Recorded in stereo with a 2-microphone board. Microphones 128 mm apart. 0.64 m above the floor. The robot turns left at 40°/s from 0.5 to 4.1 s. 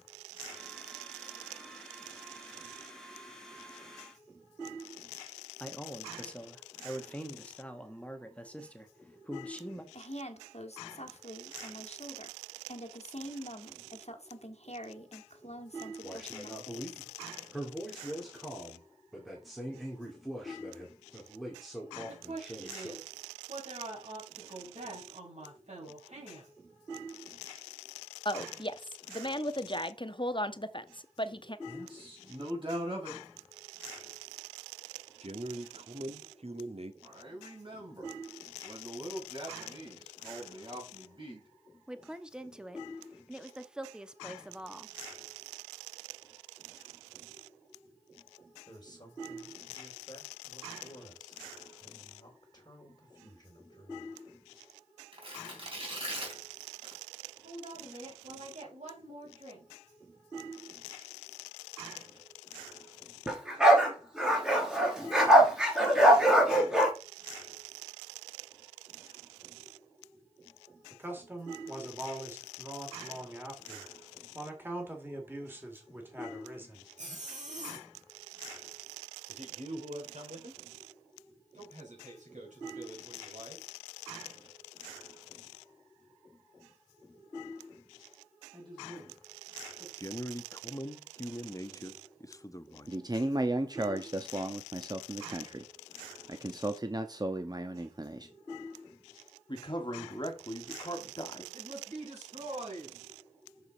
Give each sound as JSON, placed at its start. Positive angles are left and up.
{"t": 5.6, "sound": "a man speaking", "side_deg": 10, "distance_m": 1.1}
{"t": 9.9, "sound": "a woman speaking", "side_deg": 60, "distance_m": 1.4}
{"t": 16.0, "sound": "a man speaking", "side_deg": 0, "distance_m": 2.0}
{"t": 21.9, "sound": "a woman speaking", "side_deg": -65, "distance_m": 4.0}
{"t": 28.2, "sound": "a woman speaking", "side_deg": 40, "distance_m": 0.6}
{"t": 31.7, "sound": "a man speaking", "side_deg": -40, "distance_m": 5.0}
{"t": 35.2, "sound": "a man speaking", "side_deg": -55, "distance_m": 1.1}
{"t": 37.0, "sound": "a man speaking", "side_deg": -40, "distance_m": 4.5}
{"t": 41.9, "sound": "a woman speaking", "side_deg": -5, "distance_m": 0.7}
{"t": 48.7, "sound": "a man speaking", "side_deg": 35, "distance_m": 2.5}
{"t": 55.1, "sound": "tearing paper", "side_deg": -45, "distance_m": 3.5}
{"t": 57.4, "sound": "a woman speaking", "side_deg": -75, "distance_m": 3.5}
{"t": 63.3, "sound": "a dog barking", "side_deg": -5, "distance_m": 3.0}
{"t": 70.9, "sound": "a man speaking", "side_deg": -15, "distance_m": 2.5}
{"t": 77.0, "sound": "a zipper", "side_deg": -70, "distance_m": 5.0}
{"t": 79.3, "sound": "a man speaking", "side_deg": -65, "distance_m": 2.5}
{"t": 81.5, "sound": "a man speaking", "side_deg": -75, "distance_m": 4.5}
{"t": 88.5, "sound": "a man speaking", "side_deg": -40, "distance_m": 3.5}
{"t": 90.0, "sound": "a man speaking", "side_deg": 25, "distance_m": 0.7}
{"t": 92.9, "sound": "a man speaking", "side_deg": -30, "distance_m": 0.7}
{"t": 99.5, "sound": "a man speaking", "side_deg": 35, "distance_m": 1.7}
{"t": 101.5, "sound": "a man speaking", "side_deg": -60, "distance_m": 4.5}